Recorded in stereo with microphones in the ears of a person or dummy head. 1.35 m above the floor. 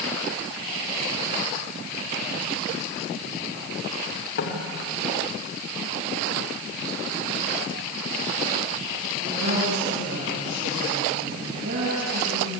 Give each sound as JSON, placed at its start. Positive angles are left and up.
{"t": 4.4, "sound": "knocking", "side_deg": 70, "distance_m": 4.0}
{"t": 9.2, "sound": "a woman speaking", "side_deg": -55, "distance_m": 9.0}